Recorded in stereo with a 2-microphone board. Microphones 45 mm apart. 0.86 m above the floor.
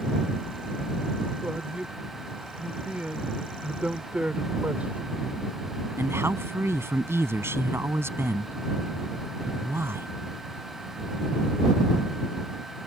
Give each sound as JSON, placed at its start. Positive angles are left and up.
{"t": 1.4, "sound": "a man speaking", "side_deg": -30}
{"t": 6.0, "sound": "a man speaking", "side_deg": -65}